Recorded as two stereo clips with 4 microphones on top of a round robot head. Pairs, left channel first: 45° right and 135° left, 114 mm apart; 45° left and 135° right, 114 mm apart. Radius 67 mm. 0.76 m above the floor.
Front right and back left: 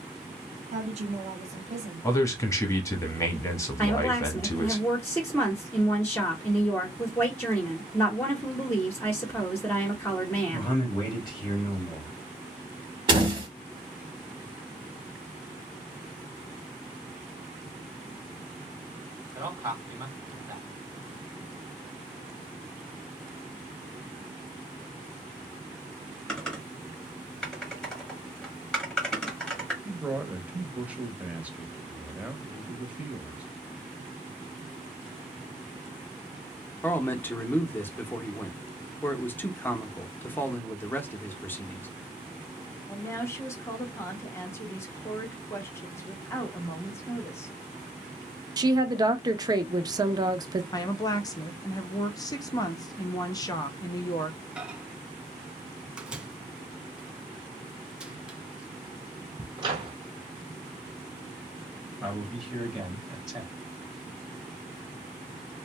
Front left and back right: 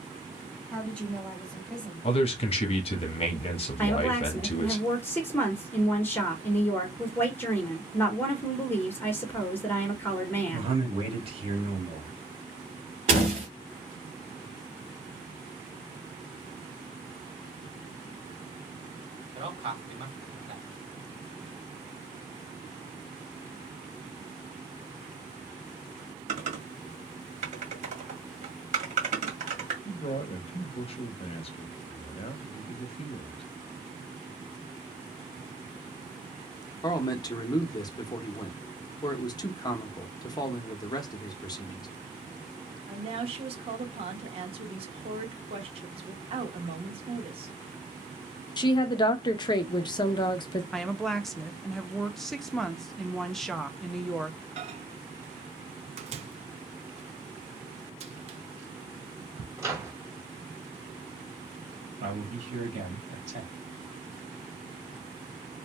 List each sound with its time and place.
0.7 s a woman speaking: 125° left, 1.2 m
2.0 s a man speaking: 15° left, 1.1 m
3.8 s a woman speaking: straight ahead, 1.1 m
10.5 s a man speaking: 100° right, 1.8 m
13.1 s a door slam: 170° right, 1.4 m
19.4 s a man speaking: 160° right, 1.8 m
26.3 s typing on a keyboard: 130° right, 1.6 m
29.9 s a man speaking: 55° left, 0.8 m
36.8 s a man speaking: 15° left, 0.8 m
42.9 s a woman speaking: 110° right, 1.1 m
48.6 s a woman speaking: 85° left, 0.6 m
50.7 s a woman speaking: 40° right, 0.7 m
54.6 s a microwave: 145° right, 0.6 m
59.6 s a microwave: 170° left, 1.1 m
62.0 s a man speaking: 140° right, 1.7 m